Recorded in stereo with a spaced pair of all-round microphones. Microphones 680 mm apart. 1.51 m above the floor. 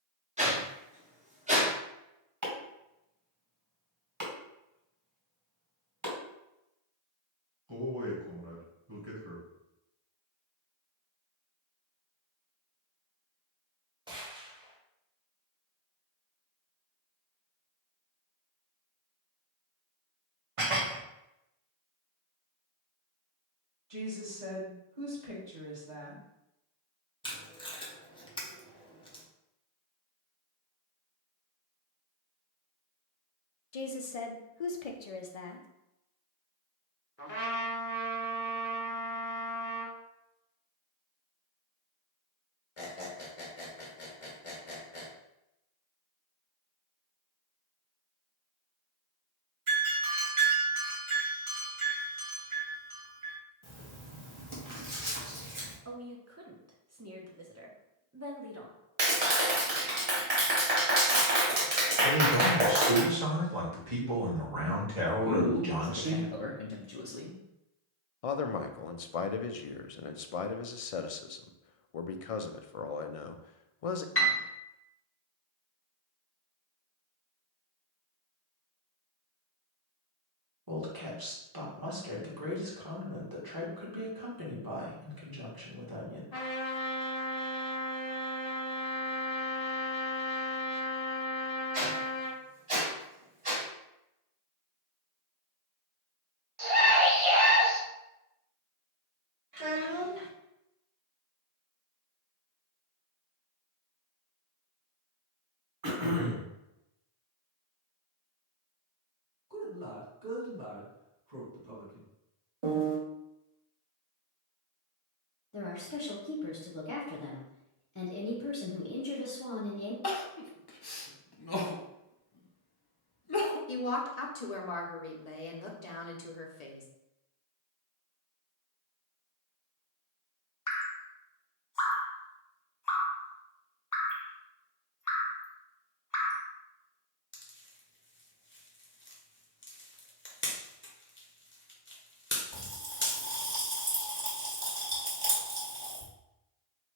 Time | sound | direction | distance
0.4 | a whoosh | 10° right (ahead or behind) | 1.1 m
2.4 | chopping | 30° right (ahead or behind) | 2 m
7.7 | a man speaking | 40° right (ahead or behind) | 1.9 m
14.1 | a gunshot | 5° right (ahead or behind) | 1.1 m
20.6 | dishes clattering | 50° right (ahead or behind) | 0.9 m
23.9 | a woman speaking | 85° right | 1.8 m
27.2 | tape being pulled | 10° left (ahead or behind) | 0.8 m
33.7 | a woman speaking | 60° left (ahead or behind) | 0.7 m
37.2 | a trumpet | 15° left (ahead or behind) | 1.5 m
42.8 | a squeak | 50° left (ahead or behind) | 1.2 m
49.7 | a doorbell | 50° right (ahead or behind) | 1.3 m
53.6 | writing | 45° right (ahead or behind) | 1.3 m
55.9 | a woman speaking | 25° right (ahead or behind) | 0.9 m
59.0 | a clap | 60° right (ahead or behind) | 1.1 m
62.0 | a man speaking | 75° right (ahead or behind) | 1.6 m
65.2 | a man speaking | 65° left (ahead or behind) | 0.8 m
68.2 | a man speaking | 60° left (ahead or behind) | 0.5 m
74.2 | a piano | 20° left (ahead or behind) | 0.8 m
80.7 | a woman speaking | 30° right (ahead or behind) | 1.4 m
86.3 | a trumpet | 65° left (ahead or behind) | 1.0 m
91.7 | a whoosh | 50° right (ahead or behind) | 1.9 m
96.6 | a scream | 50° right (ahead or behind) | 1.2 m
99.5 | a child speaking | 50° right (ahead or behind) | 1.8 m
105.8 | throat clearing | 40° right (ahead or behind) | 2 m
109.5 | a man speaking | 75° right (ahead or behind) | 2 m
112.6 | a piano | 50° right (ahead or behind) | 0.8 m
115.5 | a woman speaking | 25° left (ahead or behind) | 0.9 m
120.0 | crying | 35° left (ahead or behind) | 0.6 m
123.7 | a woman speaking | 65° left (ahead or behind) | 1.0 m
130.7 | dripping | 30° left (ahead or behind) | 0.8 m
137.3 | a pop | 15° left (ahead or behind) | 0.9 m
142.5 | a pop | 50° right (ahead or behind) | 1.8 m